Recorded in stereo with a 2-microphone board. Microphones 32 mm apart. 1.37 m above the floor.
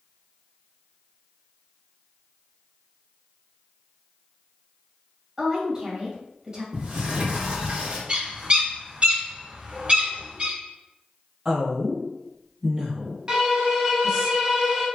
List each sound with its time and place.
5.4 s a woman speaking: 20° right (ahead or behind), 1.5 m
6.7 s a sliding door: 45° right (ahead or behind), 1.2 m
8.1 s a bird: 40° right (ahead or behind), 1.4 m
11.4 s a woman speaking: 15° right (ahead or behind), 1.4 m
13.3 s a violin: 25° right (ahead or behind), 0.7 m